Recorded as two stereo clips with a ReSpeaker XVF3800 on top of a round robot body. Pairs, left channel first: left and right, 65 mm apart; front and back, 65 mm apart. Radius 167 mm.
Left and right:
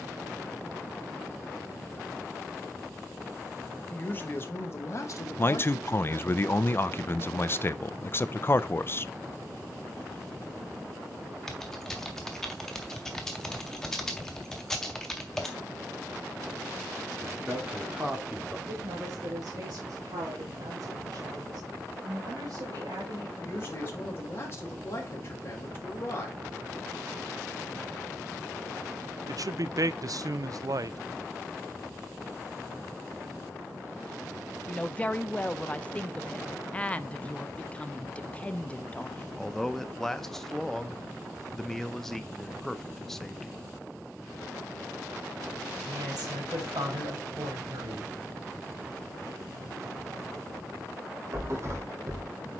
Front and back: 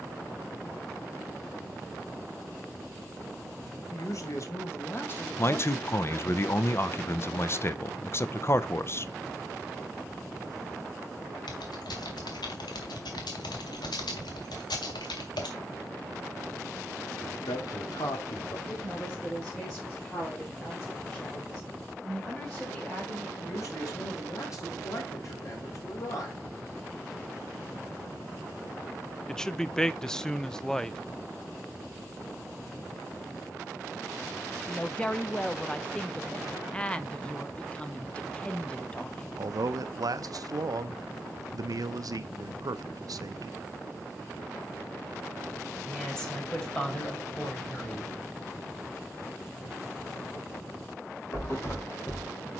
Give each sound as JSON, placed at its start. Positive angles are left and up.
{"t": 3.9, "sound": "a man speaking", "azimuth_deg": 25, "distance_m": 1.6}
{"t": 5.4, "sound": "a man speaking", "azimuth_deg": 40, "distance_m": 0.7}
{"t": 11.5, "sound": "typing on a keyboard", "azimuth_deg": 5, "distance_m": 0.5}
{"t": 17.1, "sound": "a man speaking", "azimuth_deg": -15, "distance_m": 2.5}
{"t": 18.7, "sound": "a woman speaking", "azimuth_deg": -85, "distance_m": 2.5}
{"t": 23.4, "sound": "a man speaking", "azimuth_deg": 35, "distance_m": 3.5}
{"t": 29.3, "sound": "a man speaking", "azimuth_deg": -80, "distance_m": 0.6}
{"t": 34.7, "sound": "a woman speaking", "azimuth_deg": 45, "distance_m": 0.9}
{"t": 39.4, "sound": "a man speaking", "azimuth_deg": 175, "distance_m": 0.7}
{"t": 45.9, "sound": "a woman speaking", "azimuth_deg": -80, "distance_m": 4.0}
{"t": 51.3, "sound": "a thud", "azimuth_deg": -45, "distance_m": 2.0}